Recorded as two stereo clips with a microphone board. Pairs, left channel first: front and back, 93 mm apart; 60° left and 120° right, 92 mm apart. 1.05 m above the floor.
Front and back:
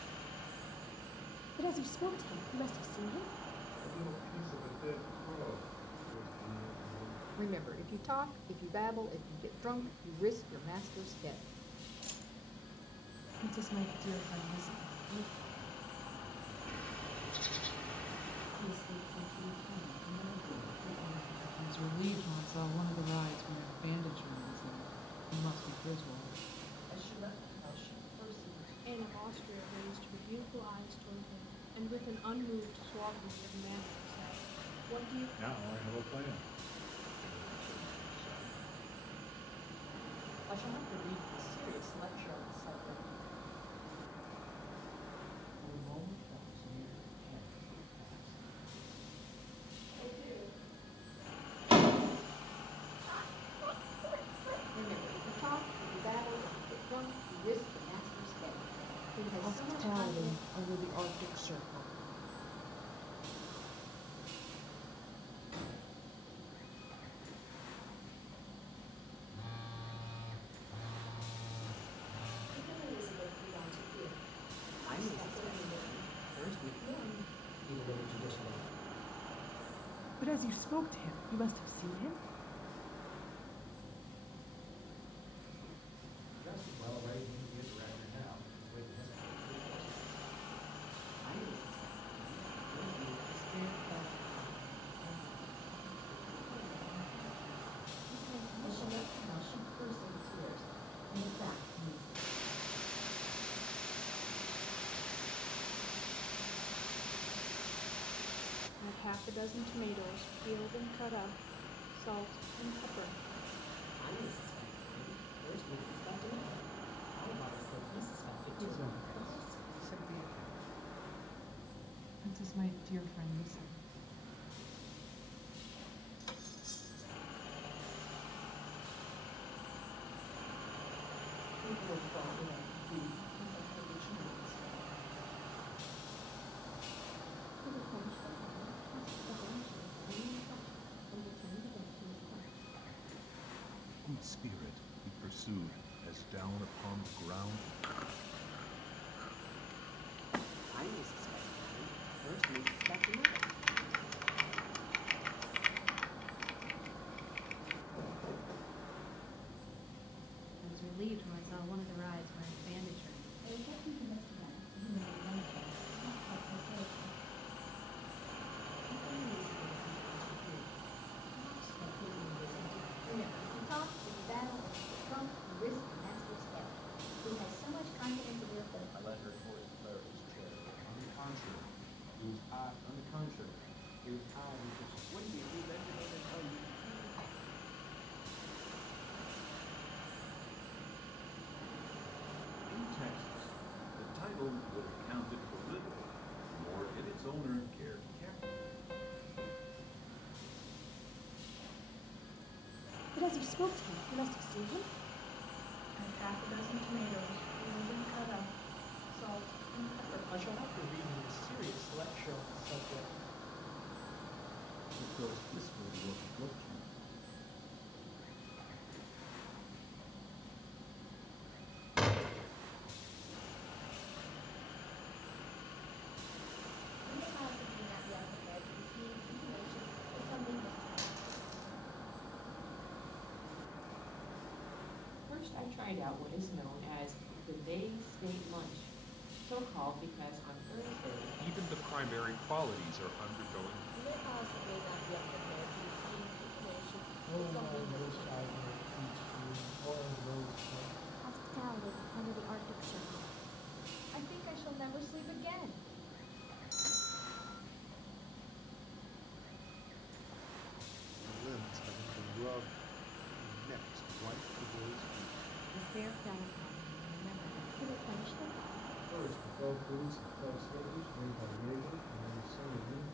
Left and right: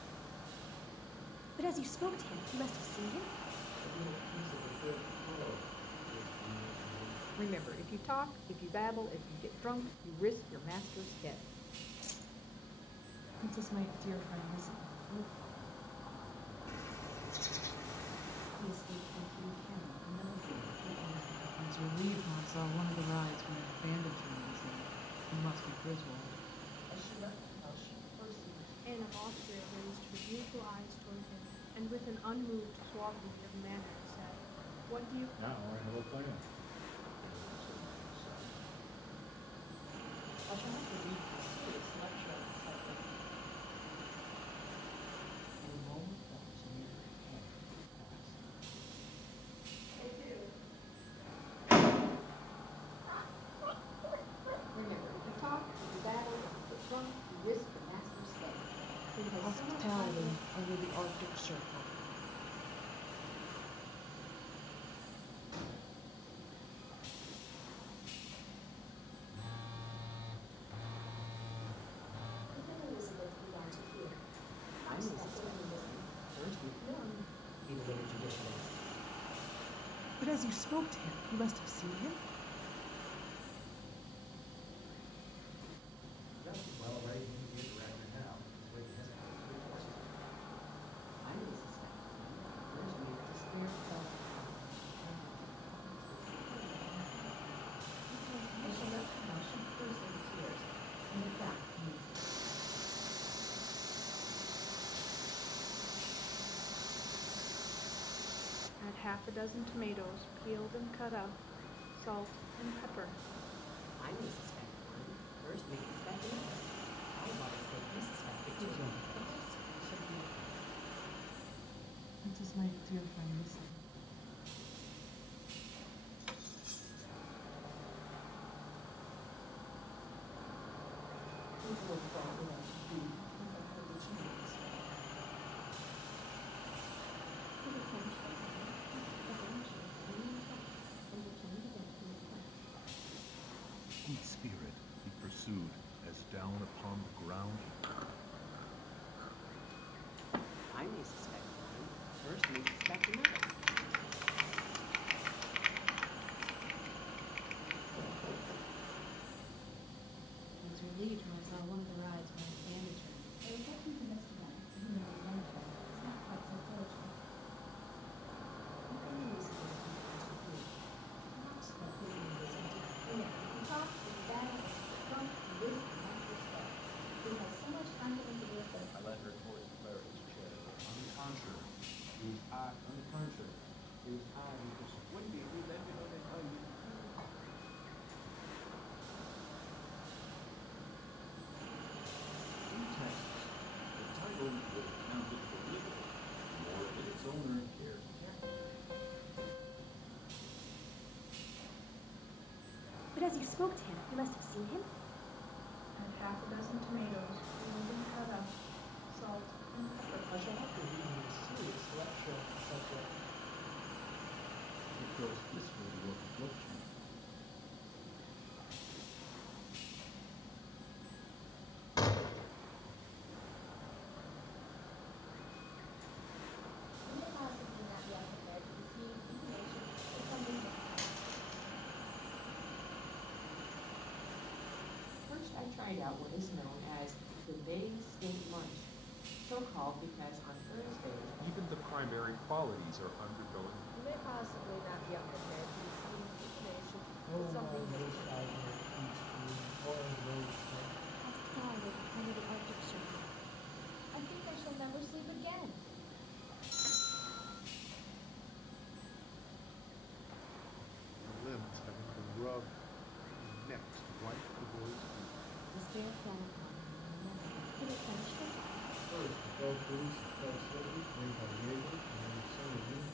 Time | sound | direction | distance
1.6 | a woman speaking | 25° right | 1.0 m
3.8 | a man speaking | 110° right | 4 m
7.4 | a woman speaking | 130° left | 0.8 m
12.0 | a dropped coin | straight behind | 2.0 m
13.4 | a woman speaking | 60° right | 1.1 m
15.0 | a man speaking | 135° left | 1.8 m
16.7 | a bird | 60° left | 0.7 m
18.6 | a woman speaking | 155° left | 3.5 m
21.6 | a woman speaking | 5° left | 1.4 m
26.9 | a woman speaking | 165° right | 6.5 m
28.9 | a woman speaking | straight behind | 1.1 m
35.4 | a man speaking | 100° right | 1.5 m
40.5 | a woman speaking | 130° right | 2.5 m
45.6 | a man speaking | 135° left | 1.5 m
50.0 | a door slam | 170° left | 1.9 m
53.1 | a squeak | 150° right | 1.3 m
54.7 | a woman speaking | 155° right | 4 m
59.4 | a woman speaking | 140° left | 1.2 m
65.5 | a gunshot | 160° right | 6 m
69.3 | a phone buzzing | 60° right | 2 m
72.5 | a woman speaking | 160° right | 6.5 m
74.8 | a woman speaking | 80° right | 1.3 m
76.8 | a man speaking | 25° right | 2 m
80.2 | a woman speaking | 50° right | 0.6 m
86.4 | a man speaking | 160° right | 5.5 m
91.2 | a woman speaking | 150° right | 2.5 m
93.3 | a woman speaking | 160° right | 2 m
98.6 | a woman speaking | 165° left | 4.5 m
102.2 | a hiss | 80° right | 0.6 m
108.8 | a woman speaking | 10° right | 1.1 m
114.0 | a woman speaking | 25° right | 2 m
118.6 | a man speaking | 130° right | 2 m
122.2 | a woman speaking | 110° left | 1.1 m
126.2 | cutlery clinking | 45° right | 1.1 m
131.6 | a woman speaking | 70° right | 3.5 m
137.7 | a woman speaking | 140° right | 1.2 m
144.0 | a man speaking | 165° right | 0.6 m
147.8 | chewing | 90° right | 1.0 m
150.7 | a woman speaking | 150° left | 0.9 m
152.4 | typing on a keyboard | 55° right | 0.7 m
157.9 | crumpling | 70° right | 3.5 m
160.6 | a woman speaking | 110° right | 1.7 m
163.4 | a woman speaking | 165° right | 3 m
168.9 | a woman speaking | 75° right | 5 m
173.1 | a woman speaking | 85° right | 4 m
178.9 | a man speaking | 135° left | 1.3 m
180.8 | a man speaking | 45° right | 3.5 m
182.8 | a man speaking | 140° right | 1.4 m
185.1 | a woman speaking | 60° right | 2.5 m
187.2 | a clink | 145° right | 5 m
192.7 | a man speaking | 105° right | 2.5 m
198.4 | a piano | 75° right | 1.2 m
203.2 | a woman speaking | 5° right | 0.9 m
205.9 | a woman speaking | 70° right | 4.5 m
210.3 | a woman speaking | 85° right | 2.5 m
215.0 | a man speaking | 130° left | 1.7 m
222.0 | a gunshot | 95° left | 0.7 m
227.1 | a woman speaking | 155° right | 5 m
231.0 | a dropped coin | 135° left | 1.6 m
235.3 | a woman speaking | 165° right | 2.5 m
241.4 | a man speaking | 90° right | 1.0 m
243.9 | a woman speaking | straight ahead | 1.0 m
247.3 | a man speaking | 10° left | 1.2 m
251.2 | a woman speaking | 115° right | 0.9 m
254.1 | a woman speaking | 150° right | 1.4 m
256.7 | a bell | 60° right | 1.7 m
261.3 | a man speaking | 135° left | 0.7 m
265.7 | a woman speaking | 110° right | 1.1 m
267.8 | a woman speaking | 155° right | 2.0 m
269.1 | a man speaking | 165° left | 4 m